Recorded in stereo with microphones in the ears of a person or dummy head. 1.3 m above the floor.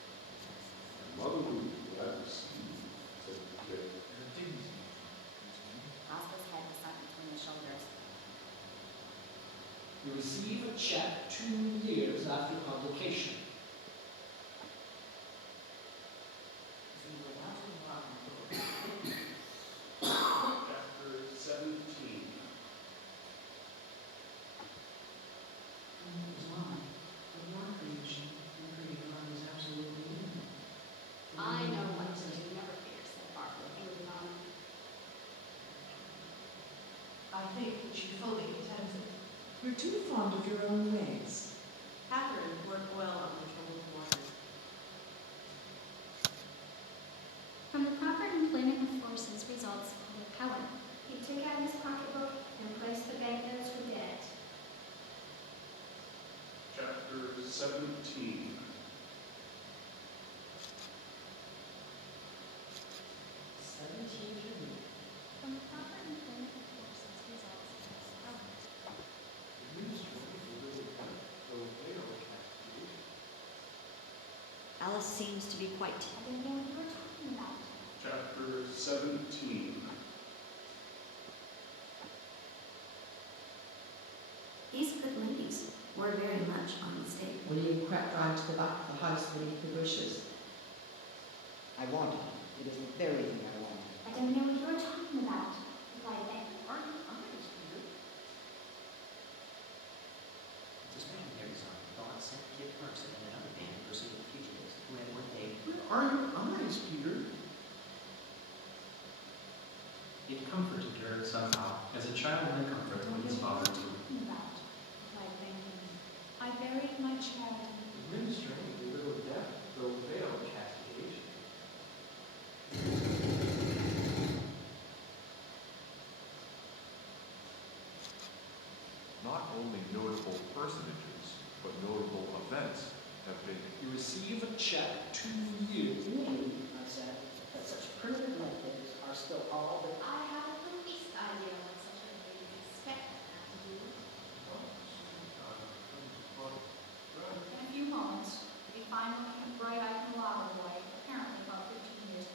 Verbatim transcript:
Motherhood without the seed is that Oscar's head was sunk between his shoulders. You receive a check two years after publication. Chapter seventeen. And it was mine, but your creation and creator was absolutely human. I know what to do, never fear, said Barbara, moving on. I think that you fully intend it. You're too fond of your own ways. Catherine poured oil on the troubled waters. From the proper employment of forces results public power. He took out his pocketbook and placed the banknotes within it. Chapter seventeen. Seventeen to me. From the proper employment of forces results public power. Alice seems to be quite. I didn't know what you were talking about. Chapter seventeen. These good ladies were very much on mistake. William crept round to the back of the house beneath the bushes. I wanted him. It is the very thing I wanted. I don't know what you were talking about. Replied Becky. Aren't you eyes, Peter? This man carries on thoughts sent Kit Carson and another man in pursuit of fugitives who had one day. Where are your eyes, Peter? It comforted her somehow, as a child may comfort when his father too. I buried my child. Administering the little death, though veiled castigation. Not only notable personages, but notable events have been. You receive a check two years. Me, I said, that such primitive methods are still all that I have the least idea what such a thing is expected to do. In a few moments, we find looking bright-eyed mulatto boy, apparently about fifteen years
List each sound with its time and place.
0.9 s a man speaking: 10° left (ahead or behind), 0.6 m; by 3.9 s 80° left, 3 m
4.1 s a man speaking: 45° left (ahead or behind), 1.0 m
6.1 s a woman speaking: 55° right (ahead or behind), 0.6 m
10.0 s a man speaking: 30° right (ahead or behind), 1.5 m
16.9 s a man speaking: 30° left (ahead or behind), 1.4 m
18.5 s a cough: 10° right (ahead or behind), 1.1 m
20.6 s a man speaking: 60° right (ahead or behind), 1.9 m
26.0 s a woman speaking: 35° right (ahead or behind), 1.4 m
31.4 s a woman speaking: 5° left (ahead or behind), 0.6 m
37.3 s a woman speaking: 5° right (ahead or behind), 1.8 m
39.6 s a woman speaking: 50° right (ahead or behind), 0.6 m
42.1 s a woman speaking: 70° left (ahead or behind), 1.0 m
47.7 s a woman speaking: 80° left, 0.9 m
51.1 s a woman speaking: 75° right (ahead or behind), 1.3 m
56.7 s a man speaking: 10° right (ahead or behind), 1.3 m
63.5 s a man speaking: centre (ahead or behind), 1.8 m
65.4 s a woman speaking: 5° right (ahead or behind), 0.5 m
69.6 s a man speaking: 70° left (ahead or behind), 0.9 m
74.8 s a woman speaking: 45° left (ahead or behind), 0.5 m
76.2 s a woman speaking: centre (ahead or behind), 0.9 m
78.0 s a man speaking: 65° left (ahead or behind), 1.3 m
84.7 s a woman speaking: 85° right, 0.7 m
87.5 s a woman speaking: 55° right (ahead or behind), 0.6 m
91.8 s a man speaking: 35° left (ahead or behind), 0.5 m
94.0 s a woman speaking: 15° right (ahead or behind), 1.8 m
96.5 s a man speaking: centre (ahead or behind), 0.8 m
100.9 s a man speaking: 5° right (ahead or behind), 0.7 m
105.7 s a man speaking: 80° right, 0.7 m
110.3 s a man speaking: 80° left, 1.4 m
112.9 s a woman speaking: 75° left (ahead or behind), 0.9 m
117.9 s a man speaking: 20° right (ahead or behind), 1.7 m
122.7 s a drill: 75° left (ahead or behind), 1.8 m
129.2 s a man speaking: 40° left (ahead or behind), 0.5 m
133.8 s a man speaking: 50° left (ahead or behind), 0.8 m
136.0 s a man speaking: 30° right (ahead or behind), 0.6 m
140.0 s a woman speaking: 40° right (ahead or behind), 0.6 m
144.3 s a man speaking: 45° right (ahead or behind), 1.0 m
147.5 s a woman speaking: 70° right (ahead or behind), 0.9 m